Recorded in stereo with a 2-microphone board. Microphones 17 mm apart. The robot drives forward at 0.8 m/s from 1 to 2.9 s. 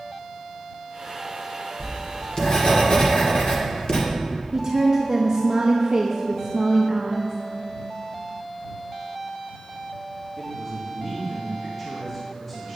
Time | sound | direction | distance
1.8 | writing | 40° left (ahead or behind) | 2 m
4.5 | a woman speaking | 35° right (ahead or behind) | 0.7 m
10.4 | a man speaking | 5° left (ahead or behind) | 2 m